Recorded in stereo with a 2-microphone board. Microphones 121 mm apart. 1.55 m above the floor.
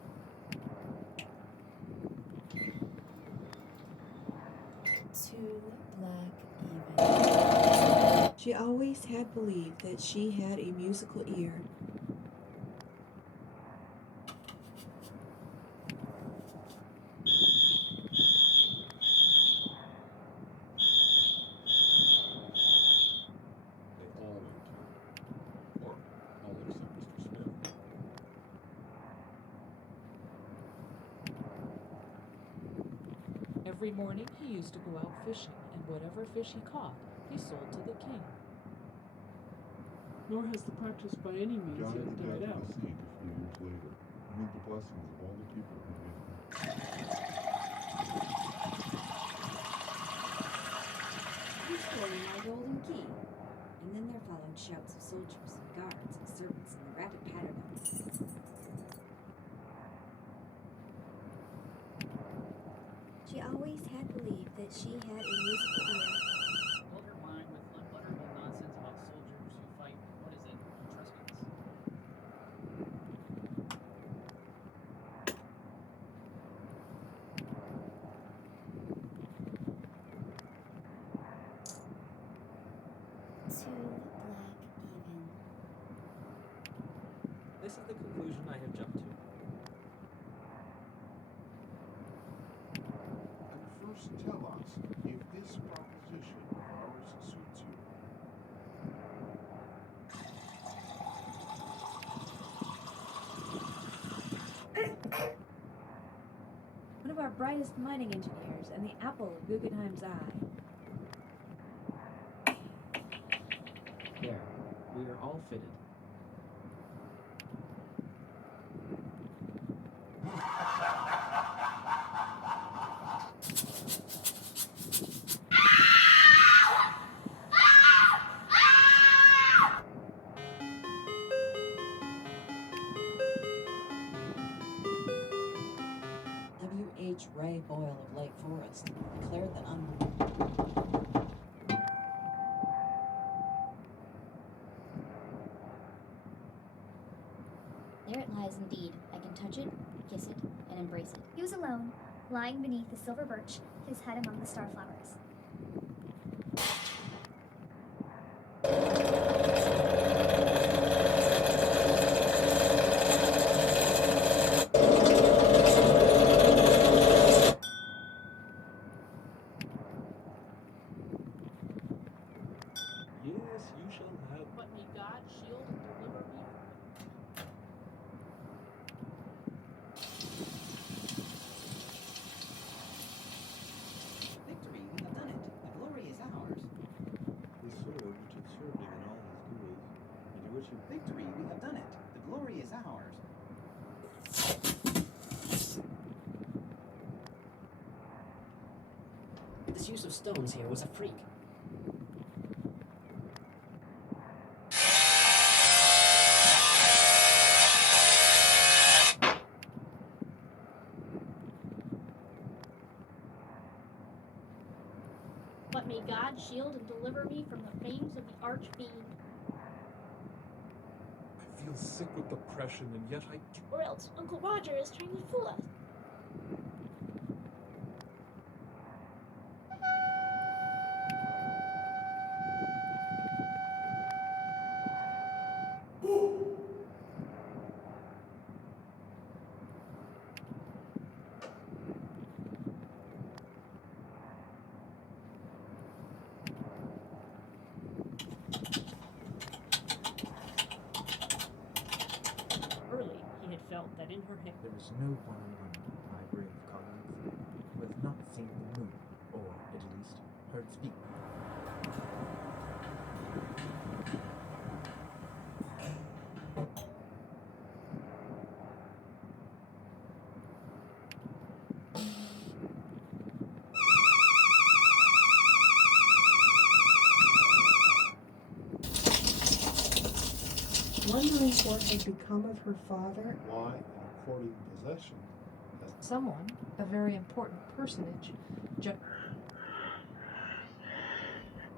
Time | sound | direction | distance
1.2 | a finger snap | 75° left (ahead or behind) | 1.9 m
2.5 | a microwave | 40° right (ahead or behind) | 0.5 m
5.1 | a woman speaking | 75° left (ahead or behind) | 2.0 m
7.0 | a drill | 50° left (ahead or behind) | 0.5 m
8.4 | a woman speaking | 70° left (ahead or behind) | 0.8 m
14.3 | chopping | 65° left (ahead or behind) | 2 m
17.3 | a fire alarm | 25° left (ahead or behind) | 0.9 m
24.0 | a man speaking | 55° left (ahead or behind) | 1.3 m
27.6 | a clink | 45° right (ahead or behind) | 0.7 m
33.6 | a woman speaking | 45° left (ahead or behind) | 0.6 m
40.3 | a woman speaking | 60° left (ahead or behind) | 1.5 m
41.6 | a man speaking | 75° left (ahead or behind) | 1.8 m
46.5 | a running tap | 10° right (ahead or behind) | 0.7 m
51.6 | a woman speaking | 60° left (ahead or behind) | 1.8 m
57.8 | keys jangling | 75° left (ahead or behind) | 1.7 m
63.3 | a woman speaking | 5° right (ahead or behind) | 1.1 m
65.2 | an alarm | 80° left | 1.4 m
66.9 | a man speaking | 75° left (ahead or behind) | 2 m
73.7 | crushing | 40° left (ahead or behind) | 1.1 m
75.3 | hammering | 10° left (ahead or behind) | 0.8 m
81.7 | a rattle | centre (ahead or behind) | 1.2 m
83.5 | a woman speaking | 80° left | 2 m
87.6 | a man speaking | centre (ahead or behind) | 0.9 m
93.5 | a man speaking | 75° left (ahead or behind) | 1.5 m
100.1 | a running tap | 65° left (ahead or behind) | 2.5 m
104.7 | a sneeze | 30° right (ahead or behind) | 0.7 m
107.0 | a woman speaking | 30° right (ahead or behind) | 0.7 m
112.5 | a crack | 15° left (ahead or behind) | 0.6 m
114.2 | a man speaking | 65° left (ahead or behind) | 1.8 m
120.2 | laughter | 5° left (ahead or behind) | 1.1 m
123.4 | a rattle | 45° left (ahead or behind) | 1.3 m
125.5 | a scream | 55° left (ahead or behind) | 1.0 m
130.4 | a ringtone | 15° right (ahead or behind) | 0.9 m
136.6 | a woman speaking | 75° left (ahead or behind) | 2 m
139.0 | knocking | 60° left (ahead or behind) | 1.3 m
141.7 | a guitar | 55° left (ahead or behind) | 2.5 m
148.1 | a woman speaking | 45° left (ahead or behind) | 1.0 m
151.4 | a woman speaking | 5° right (ahead or behind) | 1.1 m
156.6 | a gunshot | 35° left (ahead or behind) | 1.1 m
158.6 | a drill | 10° right (ahead or behind) | 0.7 m
164.7 | a drill | 85° left | 1.6 m
167.6 | a bell | 25° left (ahead or behind) | 0.9 m
173.2 | a man speaking | 80° left | 1.5 m
174.6 | a woman speaking | 35° left (ahead or behind) | 1.0 m
176.9 | a microwave | 10° right (ahead or behind) | 0.6 m
180.0 | frying | 35° right (ahead or behind) | 0.8 m
184.5 | a man speaking | 55° left (ahead or behind) | 1.2 m
187.6 | a man speaking | 75° left (ahead or behind) | 1.0 m
190.9 | a man speaking | 25° left (ahead or behind) | 1.1 m
194.0 | tape being pulled | 45° left (ahead or behind) | 0.9 m
198.4 | footsteps | centre (ahead or behind) | 1.6 m
199.7 | a man speaking | 70° left (ahead or behind) | 2.0 m
204.7 | hammering | 15° right (ahead or behind) | 1.0 m
209.2 | a clap | 10° left (ahead or behind) | 0.6 m
215.7 | a woman speaking | 65° left (ahead or behind) | 1.2 m
221.4 | a man speaking | 20° right (ahead or behind) | 0.7 m
223.7 | a woman speaking | 60° right (ahead or behind) | 0.6 m
229.7 | a trumpet | 35° right (ahead or behind) | 0.5 m
236.0 | a shout | 10° right (ahead or behind) | 1.1 m
241.4 | a gunshot | centre (ahead or behind) | 1.5 m
248.2 | typing on a keyboard | 75° left (ahead or behind) | 1.4 m
252.9 | a man speaking | 50° left (ahead or behind) | 0.7 m
254.6 | a man speaking | 40° right (ahead or behind) | 0.7 m
261.0 | a sliding door | 15° right (ahead or behind) | 0.9 m
266.8 | a clunk | 70° left (ahead or behind) | 1.7 m
271.9 | a snare drum | 40° left (ahead or behind) | 0.7 m
273.7 | an alarm | 45° left (ahead or behind) | 1.3 m
278.8 | crumpling | 60° left (ahead or behind) | 1.9 m
281.0 | a woman speaking | 70° left (ahead or behind) | 1.9 m
283.4 | a man speaking | 80° left | 1.3 m
286.0 | a woman speaking | 35° left (ahead or behind) | 0.9 m
289.0 | breathing | 60° left (ahead or behind) | 2.5 m